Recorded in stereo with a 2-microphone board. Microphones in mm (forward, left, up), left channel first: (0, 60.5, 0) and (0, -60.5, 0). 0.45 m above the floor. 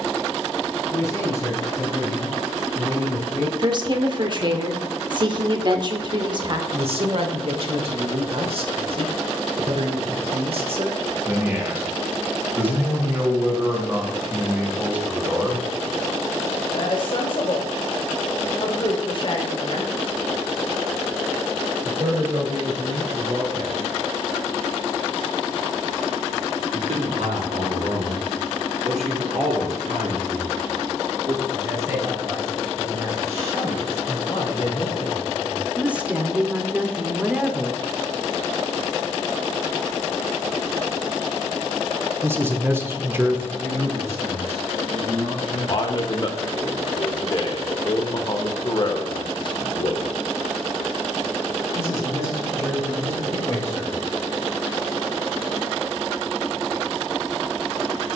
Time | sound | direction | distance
0.9 | a man speaking | 20° left (ahead or behind) | 1.7 m
3.6 | a woman speaking | 40° right (ahead or behind) | 0.9 m
6.7 | a man speaking | 50° right (ahead or behind) | 1.2 m
11.2 | a man speaking | 15° right (ahead or behind) | 2.5 m
16.7 | a woman speaking | 45° left (ahead or behind) | 1.6 m
21.9 | a man speaking | 45° right (ahead or behind) | 1.8 m
26.7 | a man speaking | 70° right (ahead or behind) | 4 m
31.5 | a man speaking | 25° right (ahead or behind) | 3.5 m
34.1 | a man speaking | 40° left (ahead or behind) | 1.3 m
35.8 | a woman speaking | 10° right (ahead or behind) | 1.0 m
42.2 | a man speaking | 20° right (ahead or behind) | 0.9 m
43.6 | a man speaking | 65° right (ahead or behind) | 3 m
45.7 | a man speaking | 40° left (ahead or behind) | 1.0 m
51.8 | a man speaking | 15° left (ahead or behind) | 2.0 m